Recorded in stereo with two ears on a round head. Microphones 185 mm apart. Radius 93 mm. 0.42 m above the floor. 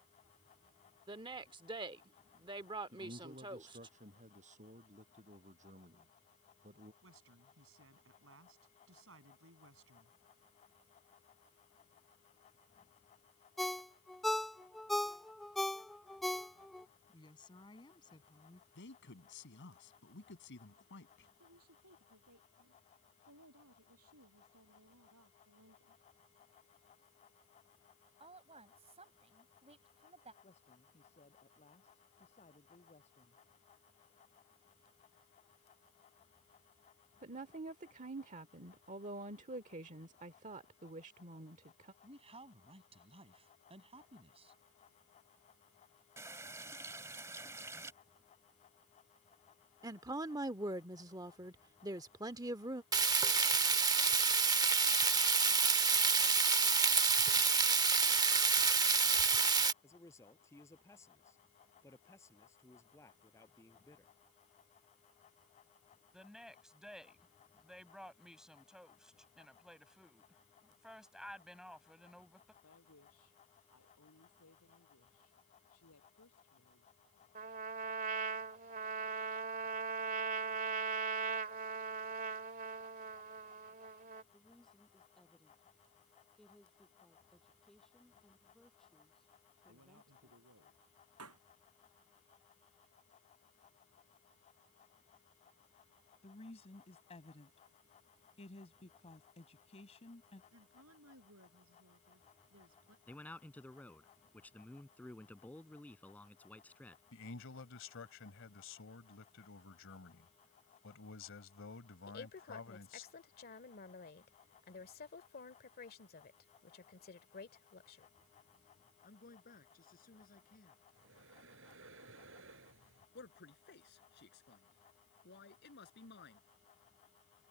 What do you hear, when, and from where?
1.1 s a woman speaking: 25° right (ahead or behind)
2.9 s a man speaking: 35° right (ahead or behind)
7.0 s a man speaking: 75° right (ahead or behind)
13.6 s a ringtone: centre (ahead or behind)
17.1 s a woman speaking: 20° left (ahead or behind)
18.8 s a man speaking: 65° left (ahead or behind)
21.4 s a woman speaking: 85° right
28.2 s a woman speaking: 30° right (ahead or behind)
30.4 s a man speaking: 30° left (ahead or behind)
37.2 s a woman speaking: 40° right (ahead or behind)
42.0 s a man speaking: 30° right (ahead or behind)
46.2 s a running tap: 15° right (ahead or behind)
49.8 s a woman speaking: 20° right (ahead or behind)
52.9 s frying: 20° right (ahead or behind)
59.8 s a man speaking: 15° left (ahead or behind)
66.1 s a woman speaking: centre (ahead or behind)
72.6 s a woman speaking: 75° left (ahead or behind)
77.3 s a trumpet: 40° right (ahead or behind)
84.3 s a woman speaking: centre (ahead or behind)
89.7 s a man speaking: 85° right
91.2 s a pop: 75° right (ahead or behind)
96.2 s a woman speaking: 35° left (ahead or behind)
100.5 s a woman speaking: 75° right (ahead or behind)
103.1 s a man speaking: 5° left (ahead or behind)
107.1 s a man speaking: 65° left (ahead or behind)
112.1 s a woman speaking: 50° left (ahead or behind)
119.0 s a man speaking: 45° left (ahead or behind)
120.9 s breathing: 70° right (ahead or behind)
123.2 s a man speaking: 60° left (ahead or behind)